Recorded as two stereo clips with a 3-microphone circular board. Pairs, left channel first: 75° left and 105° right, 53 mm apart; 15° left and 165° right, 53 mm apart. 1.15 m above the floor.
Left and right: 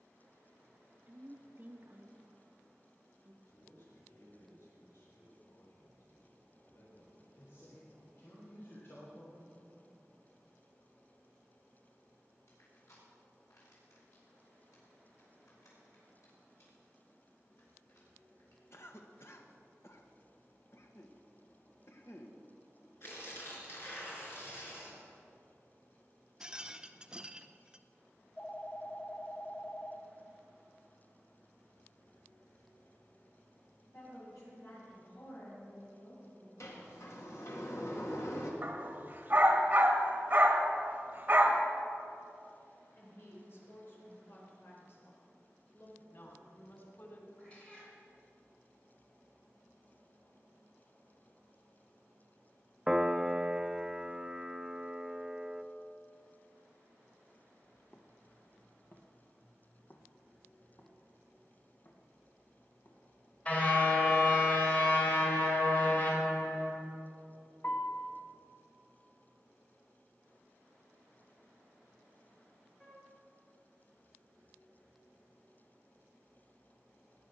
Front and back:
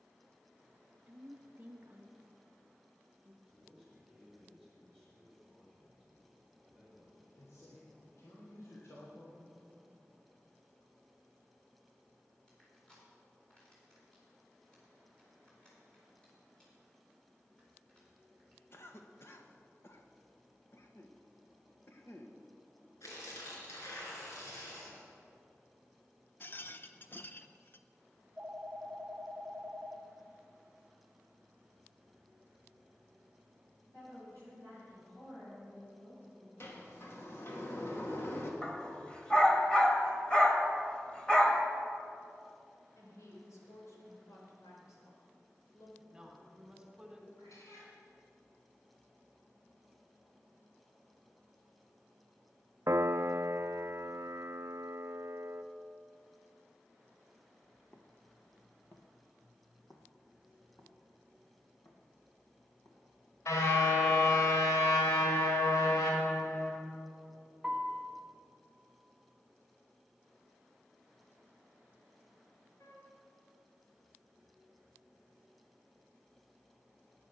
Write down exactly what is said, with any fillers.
I mean, think of Let's say, can you use your telephone? Beverly drew back in horror when they looked at it. And he, discouraged, thought to myself, look not, we must put it.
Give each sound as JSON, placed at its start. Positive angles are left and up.
{"t": 1.1, "sound": "a woman speaking", "azimuth_deg": -120, "distance_m": 0.7}
{"t": 3.4, "sound": "a man speaking", "azimuth_deg": 95, "distance_m": 5.5}
{"t": 7.4, "sound": "a man speaking", "azimuth_deg": 30, "distance_m": 3.0}
{"t": 12.5, "sound": "crushing", "azimuth_deg": 85, "distance_m": 4.5}
{"t": 18.7, "sound": "a cough", "azimuth_deg": 45, "distance_m": 1.5}
{"t": 23.0, "sound": "tearing paper", "azimuth_deg": 30, "distance_m": 4.0}
{"t": 26.4, "sound": "a rattle", "azimuth_deg": -30, "distance_m": 0.6}
{"t": 28.2, "sound": "a phone ringing", "azimuth_deg": 135, "distance_m": 0.9}
{"t": 33.9, "sound": "a woman speaking", "azimuth_deg": 50, "distance_m": 6.0}
{"t": 36.6, "sound": "a sliding door", "azimuth_deg": 50, "distance_m": 2.0}
{"t": 38.6, "sound": "a dog barking", "azimuth_deg": -55, "distance_m": 1.5}
{"t": 43.0, "sound": "a woman speaking", "azimuth_deg": 30, "distance_m": 4.0}
{"t": 46.0, "sound": "a woman speaking", "azimuth_deg": 115, "distance_m": 3.0}
{"t": 47.4, "sound": "a cat meowing", "azimuth_deg": 5, "distance_m": 4.0}
{"t": 52.9, "sound": "a piano", "azimuth_deg": 175, "distance_m": 0.6}
{"t": 57.6, "sound": "footsteps", "azimuth_deg": 30, "distance_m": 1.2}
{"t": 63.5, "sound": "a car horn", "azimuth_deg": 15, "distance_m": 3.0}
{"t": 67.6, "sound": "a piano", "azimuth_deg": 105, "distance_m": 1.7}
{"t": 72.8, "sound": "a flute", "azimuth_deg": 0, "distance_m": 2.5}